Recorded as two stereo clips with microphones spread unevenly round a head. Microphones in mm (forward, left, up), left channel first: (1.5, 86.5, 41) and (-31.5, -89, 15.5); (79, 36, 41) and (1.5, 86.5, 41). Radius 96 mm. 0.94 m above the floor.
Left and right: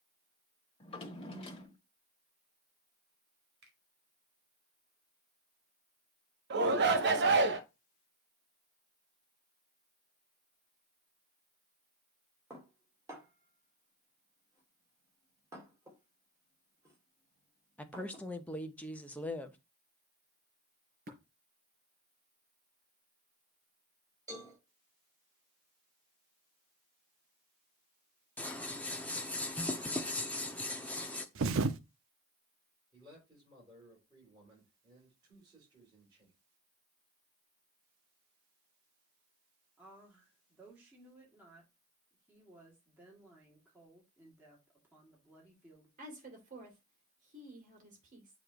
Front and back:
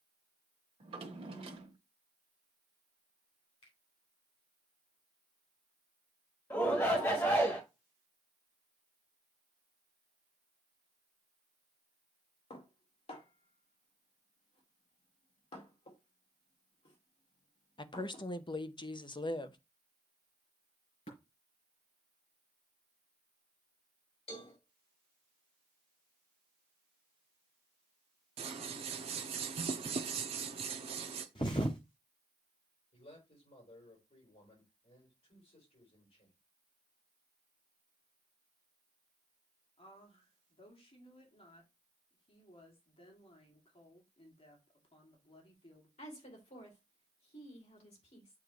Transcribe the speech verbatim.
Un, dos, tres, ahí. I personally believe Jesus lived. He left his mother, a free woman, and two sisters in chains. Ah, though she knew it not, he was then lying cold in death upon the bloody field. As for the fourth, he held his peace.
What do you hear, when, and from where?
0.8 s a drawer: 135° left, 1.3 m
3.6 s a finger snap: 70° right, 2.5 m
6.5 s a shout: 105° right, 1.4 m
12.5 s dishes clattering: 25° right, 2 m
17.8 s a woman speaking: 5° right, 0.8 m
21.1 s tapping: 55° right, 4.5 m
24.3 s a cowbell: 30° right, 3 m
28.4 s scissors: 155° left, 0.6 m
31.4 s a thud: 95° right, 0.5 m
32.9 s a man speaking: 30° right, 4.5 m
39.8 s a woman speaking: 20° right, 2.5 m
46.0 s a woman speaking: 50° right, 3 m